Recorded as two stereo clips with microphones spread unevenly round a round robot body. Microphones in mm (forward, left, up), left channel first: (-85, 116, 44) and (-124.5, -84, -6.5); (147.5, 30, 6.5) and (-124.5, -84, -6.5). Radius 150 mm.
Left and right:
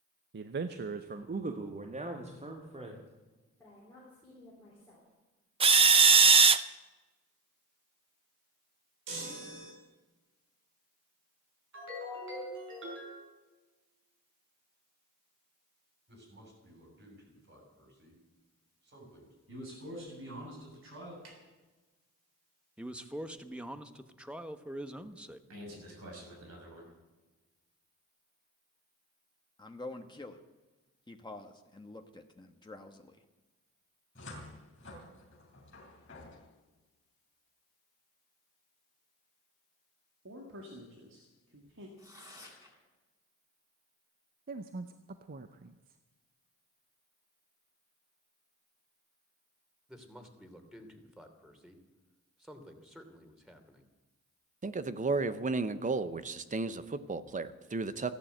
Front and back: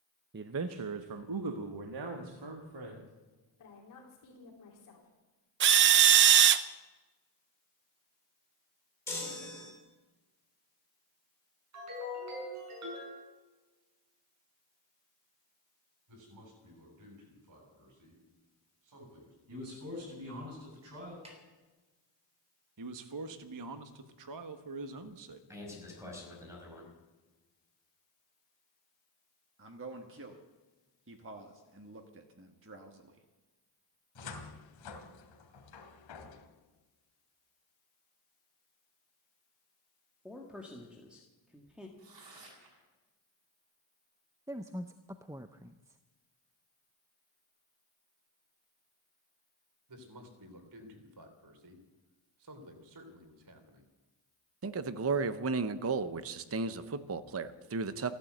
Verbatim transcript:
The adventurers from Oogaboo were now his firm friends. He was forced to be honest at the trial. He was forced to be honest at the trial for his own sake. I answered this question with another one. I'm going to kill it. He paused and looked at them drowsily. Four personages companions. There was once a poor prince. This must be looked into, thought Percy. Something certainly was happening. Think of the glory of winning a goal which sustains the football player through the tough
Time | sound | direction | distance
0.3 | a man speaking | 105° right | 0.7 m
3.6 | a woman speaking | 5° right | 3.5 m
5.6 | a drill | 130° right | 0.7 m
9.1 | a chime | 60° right | 3.5 m
11.7 | a ringtone | 125° right | 7 m
16.1 | a man speaking | 135° right | 8 m
19.5 | a man speaking | 120° right | 9.5 m
21.2 | a snare drum | 85° right | 3.5 m
22.8 | a man speaking | straight behind | 1.2 m
25.5 | a man speaking | 75° right | 5.5 m
29.6 | a man speaking | 150° left | 1.2 m
34.1 | a cupboard door | 30° left | 2.5 m
40.2 | a man speaking | 70° right | 1.6 m
42.0 | tearing paper | 175° right | 7.5 m
44.5 | a woman speaking | 80° right | 0.6 m
49.9 | a man speaking | 170° left | 2.5 m
54.6 | a man speaking | 130° right | 0.8 m